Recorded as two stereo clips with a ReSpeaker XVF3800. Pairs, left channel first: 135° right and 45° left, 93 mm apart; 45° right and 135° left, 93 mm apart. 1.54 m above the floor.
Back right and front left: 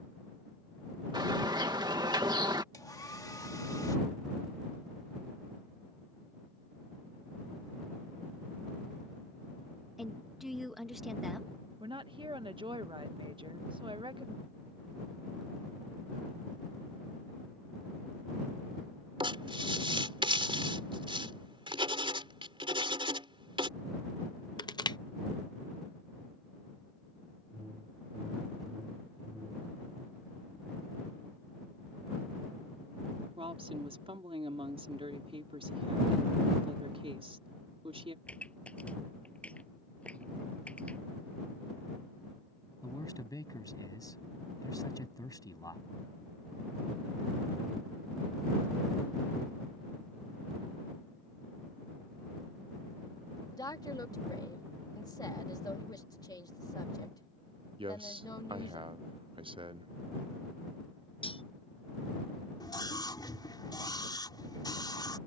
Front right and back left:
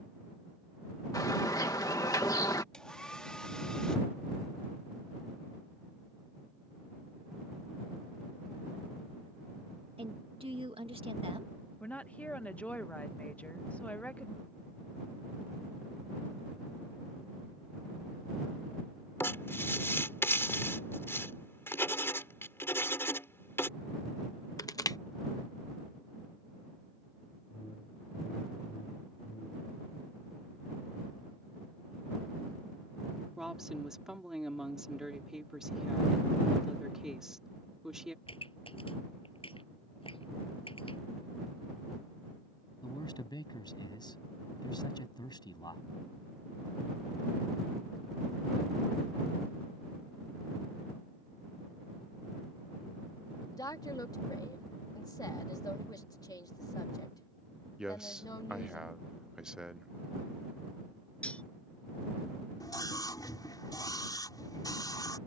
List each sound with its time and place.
1.1 s a bird: 5° left
2.7 s a hair dryer: 120° right
10.0 s a woman speaking: 135° left
11.8 s a woman speaking: 30° left
19.2 s writing: 20° left
24.6 s crushing: 95° right
27.5 s a whoosh: 35° right
33.4 s a woman speaking: 50° left
38.2 s a pop: 60° right
42.8 s a man speaking: 85° right
53.5 s a woman speaking: 90° right
57.8 s a man speaking: 55° left
61.2 s cutlery clinking: 120° right
62.6 s a scream: 90° right